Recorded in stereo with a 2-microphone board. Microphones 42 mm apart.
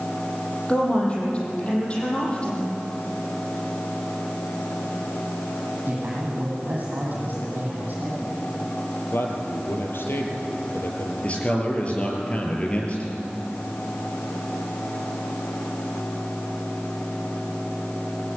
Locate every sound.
0.7 s a woman speaking: 25° left (ahead or behind), 8.5 m
5.8 s a man speaking: 45° right (ahead or behind), 9.5 m
9.1 s a man speaking: 70° left (ahead or behind), 5 m
11.2 s a man speaking: 30° left (ahead or behind), 6.5 m